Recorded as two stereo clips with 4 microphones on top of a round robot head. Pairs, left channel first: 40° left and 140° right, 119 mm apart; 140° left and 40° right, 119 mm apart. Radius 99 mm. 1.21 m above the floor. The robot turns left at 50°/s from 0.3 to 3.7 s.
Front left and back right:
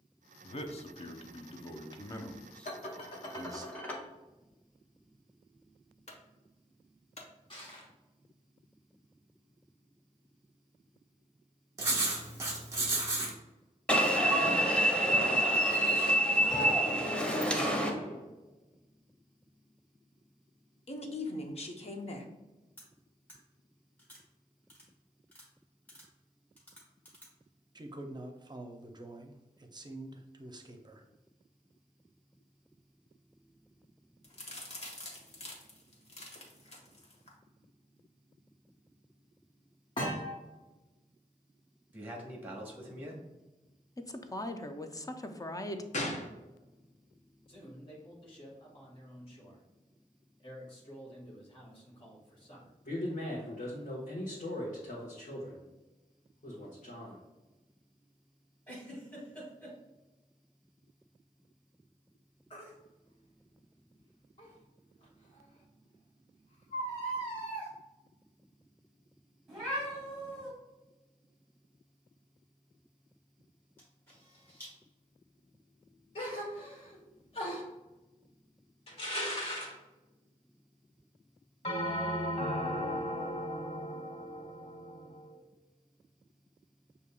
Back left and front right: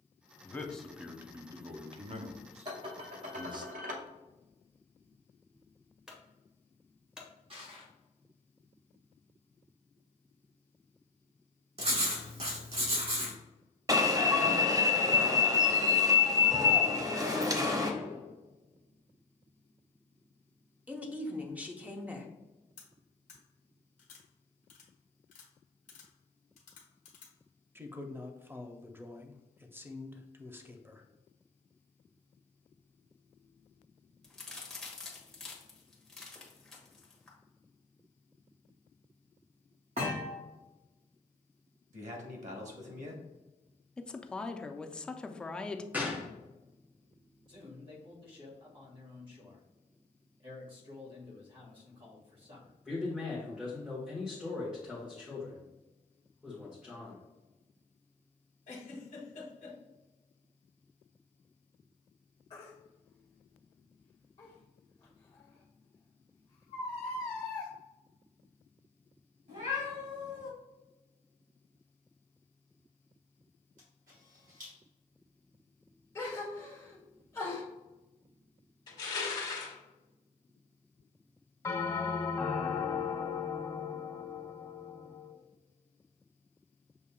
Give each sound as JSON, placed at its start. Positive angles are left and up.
{"t": 0.4, "sound": "a man speaking", "azimuth_deg": 70, "distance_m": 0.7}
{"t": 2.6, "sound": "dishes clattering", "azimuth_deg": 15, "distance_m": 0.6}
{"t": 6.1, "sound": "a clunk", "azimuth_deg": 45, "distance_m": 1.2}
{"t": 7.5, "sound": "crushing", "azimuth_deg": 0, "distance_m": 1.2}
{"t": 11.8, "sound": "writing", "azimuth_deg": -75, "distance_m": 1.2}
{"t": 13.9, "sound": "an alarm", "azimuth_deg": -30, "distance_m": 0.9}
{"t": 20.9, "sound": "a woman speaking", "azimuth_deg": 35, "distance_m": 0.8}
{"t": 22.8, "sound": "cutlery clinking", "azimuth_deg": 115, "distance_m": 1.1}
{"t": 27.8, "sound": "a man speaking", "azimuth_deg": -105, "distance_m": 0.6}
{"t": 34.2, "sound": "a crack", "azimuth_deg": 55, "distance_m": 1.3}
{"t": 40.0, "sound": "a thud", "azimuth_deg": -10, "distance_m": 1.3}
{"t": 41.9, "sound": "a man speaking", "azimuth_deg": -65, "distance_m": 1.0}
{"t": 44.0, "sound": "a woman speaking", "azimuth_deg": 65, "distance_m": 0.5}
{"t": 45.9, "sound": "a gunshot", "azimuth_deg": 35, "distance_m": 0.8}
{"t": 47.5, "sound": "a man speaking", "azimuth_deg": 0, "distance_m": 1.8}
{"t": 52.9, "sound": "a man speaking", "azimuth_deg": 45, "distance_m": 1.3}
{"t": 58.7, "sound": "a giggle", "azimuth_deg": 115, "distance_m": 1.5}
{"t": 62.5, "sound": "a baby crying", "azimuth_deg": 85, "distance_m": 1.3}
{"t": 69.5, "sound": "a cat meowing", "azimuth_deg": -50, "distance_m": 2.0}
{"t": 73.8, "sound": "a camera shutter", "azimuth_deg": -30, "distance_m": 1.6}
{"t": 76.2, "sound": "a gasp", "azimuth_deg": 70, "distance_m": 1.6}
{"t": 78.9, "sound": "crushing", "azimuth_deg": 80, "distance_m": 1.4}
{"t": 81.6, "sound": "a bell", "azimuth_deg": 70, "distance_m": 2.0}